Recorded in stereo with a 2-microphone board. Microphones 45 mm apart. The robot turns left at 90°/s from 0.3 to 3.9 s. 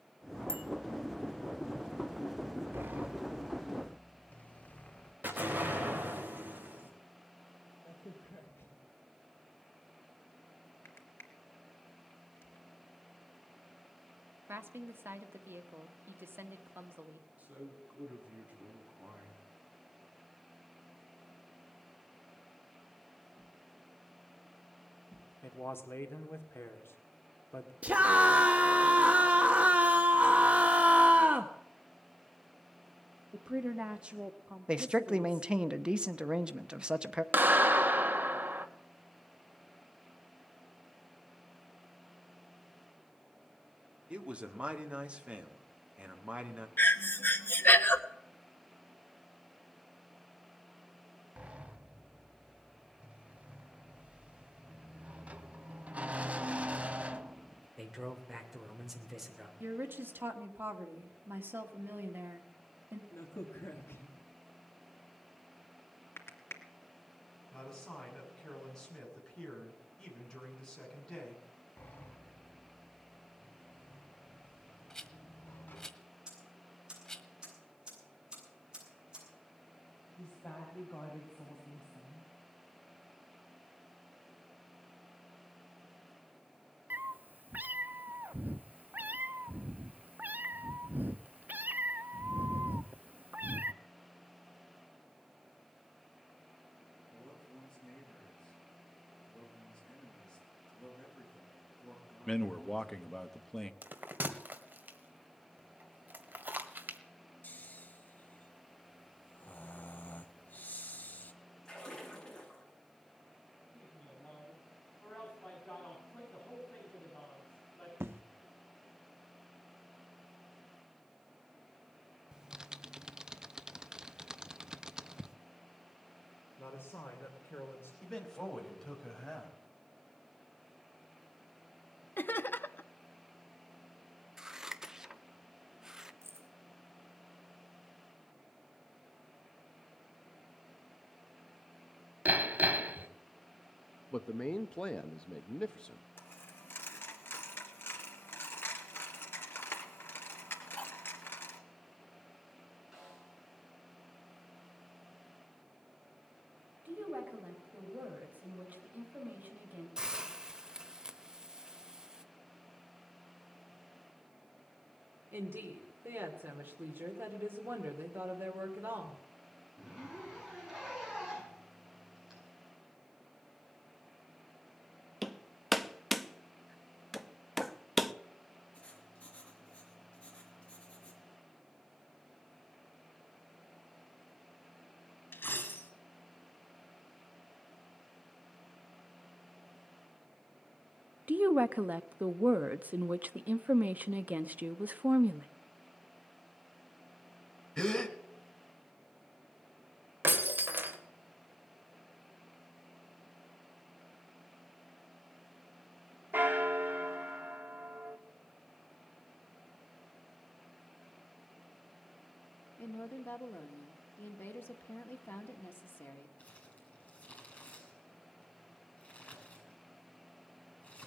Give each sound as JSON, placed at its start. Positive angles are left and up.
{"t": 0.5, "sound": "a bicycle bell", "side_deg": -70, "distance_m": 2.0}
{"t": 2.7, "sound": "a sliding door", "azimuth_deg": -115, "distance_m": 0.6}
{"t": 5.2, "sound": "an explosion", "side_deg": -45, "distance_m": 4.5}
{"t": 7.8, "sound": "a crack", "side_deg": 75, "distance_m": 3.5}
{"t": 14.5, "sound": "a woman speaking", "side_deg": -65, "distance_m": 1.3}
{"t": 17.4, "sound": "a man speaking", "side_deg": -35, "distance_m": 5.0}
{"t": 23.4, "sound": "a whoosh", "side_deg": -5, "distance_m": 8.5}
{"t": 25.4, "sound": "a man speaking", "side_deg": 65, "distance_m": 1.7}
{"t": 27.8, "sound": "a scream", "side_deg": -35, "distance_m": 1.1}
{"t": 33.3, "sound": "a woman speaking", "side_deg": -25, "distance_m": 0.9}
{"t": 34.7, "sound": "a man speaking", "side_deg": -25, "distance_m": 0.8}
{"t": 37.3, "sound": "a clap", "side_deg": -50, "distance_m": 1.1}
{"t": 44.1, "sound": "a man speaking", "side_deg": -30, "distance_m": 1.9}
{"t": 46.8, "sound": "breathing", "side_deg": 50, "distance_m": 1.1}
{"t": 51.4, "sound": "a sliding door", "side_deg": -35, "distance_m": 0.9}
{"t": 57.8, "sound": "a man speaking", "side_deg": -5, "distance_m": 3.5}
{"t": 59.6, "sound": "a woman speaking", "side_deg": -60, "distance_m": 2.0}
{"t": 63.1, "sound": "a crack", "side_deg": 75, "distance_m": 2.5}
{"t": 67.5, "sound": "a man speaking", "side_deg": 10, "distance_m": 7.5}
{"t": 71.8, "sound": "a sliding door", "side_deg": 50, "distance_m": 2.0}
{"t": 74.9, "sound": "a rattle", "side_deg": 15, "distance_m": 1.3}
{"t": 76.3, "sound": "ticking", "side_deg": -20, "distance_m": 9.0}
{"t": 80.2, "sound": "a woman speaking", "side_deg": 25, "distance_m": 4.5}
{"t": 86.9, "sound": "a cat meowing", "side_deg": -50, "distance_m": 0.5}
{"t": 97.1, "sound": "a man speaking", "side_deg": 15, "distance_m": 9.5}
{"t": 102.3, "sound": "a man speaking", "side_deg": 10, "distance_m": 1.0}
{"t": 103.8, "sound": "a bell", "side_deg": -50, "distance_m": 1.7}
{"t": 107.4, "sound": "snoring", "side_deg": 40, "distance_m": 1.0}
{"t": 111.7, "sound": "a splash", "side_deg": 10, "distance_m": 9.5}
{"t": 113.7, "sound": "a man speaking", "side_deg": 10, "distance_m": 7.5}
{"t": 118.0, "sound": "an explosion", "side_deg": -70, "distance_m": 1.0}
{"t": 122.3, "sound": "typing on a keyboard", "side_deg": -20, "distance_m": 0.6}
{"t": 126.6, "sound": "a man speaking", "side_deg": 60, "distance_m": 3.0}
{"t": 128.0, "sound": "a man speaking", "side_deg": 10, "distance_m": 4.5}
{"t": 132.2, "sound": "laughter", "side_deg": 50, "distance_m": 0.8}
{"t": 134.4, "sound": "scissors", "side_deg": -15, "distance_m": 0.7}
{"t": 136.2, "sound": "keys jangling", "side_deg": -85, "distance_m": 3.5}
{"t": 142.2, "sound": "hammering", "side_deg": -45, "distance_m": 1.5}
{"t": 144.1, "sound": "a man speaking", "side_deg": 20, "distance_m": 0.6}
{"t": 146.2, "sound": "a dropped coin", "side_deg": 60, "distance_m": 2.0}
{"t": 150.8, "sound": "cutlery clinking", "side_deg": 35, "distance_m": 1.0}
{"t": 152.9, "sound": "a snare drum", "side_deg": -5, "distance_m": 8.0}
{"t": 156.8, "sound": "a woman speaking", "side_deg": -40, "distance_m": 5.0}
{"t": 160.0, "sound": "a hiss", "side_deg": -15, "distance_m": 0.9}
{"t": 165.3, "sound": "a woman speaking", "side_deg": -65, "distance_m": 1.9}
{"t": 169.8, "sound": "a zipper", "side_deg": -5, "distance_m": 8.0}
{"t": 175.2, "sound": "hammering", "side_deg": 0, "distance_m": 0.7}
{"t": 178.7, "sound": "writing", "side_deg": 30, "distance_m": 6.0}
{"t": 185.3, "sound": "a dropped coin", "side_deg": 55, "distance_m": 2.5}
{"t": 191.3, "sound": "a woman speaking", "side_deg": -40, "distance_m": 0.7}
{"t": 197.8, "sound": "a gasp", "side_deg": 20, "distance_m": 1.3}
{"t": 200.2, "sound": "breaking glass", "side_deg": -55, "distance_m": 2.0}
{"t": 206.3, "sound": "a bell", "side_deg": -50, "distance_m": 1.4}
{"t": 212.8, "sound": "a woman speaking", "side_deg": 60, "distance_m": 1.2}
{"t": 216.4, "sound": "crumpling", "side_deg": 35, "distance_m": 6.5}